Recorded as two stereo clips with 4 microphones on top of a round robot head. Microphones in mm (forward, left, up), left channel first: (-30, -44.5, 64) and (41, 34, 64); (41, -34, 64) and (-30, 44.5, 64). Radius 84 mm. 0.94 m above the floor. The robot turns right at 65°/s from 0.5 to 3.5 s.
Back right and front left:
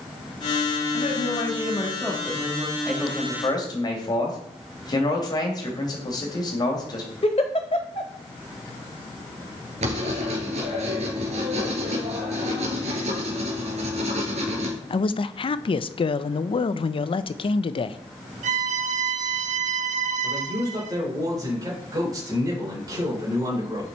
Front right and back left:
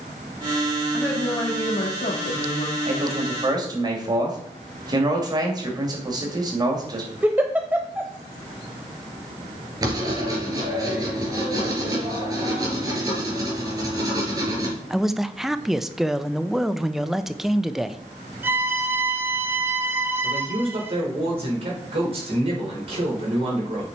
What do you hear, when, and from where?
0.9 s a woman speaking: 125° right, 1.6 m; by 2.8 s 5° right, 1.6 m
2.9 s a man speaking: 140° left, 2.5 m; by 7.1 s straight behind, 2.5 m
7.2 s a giggle: 155° right, 0.8 m
9.8 s writing: 75° left, 3 m
14.9 s a man speaking: 140° right, 0.6 m
18.4 s a violin: 60° left, 0.8 m
20.2 s a man speaking: 105° left, 4.5 m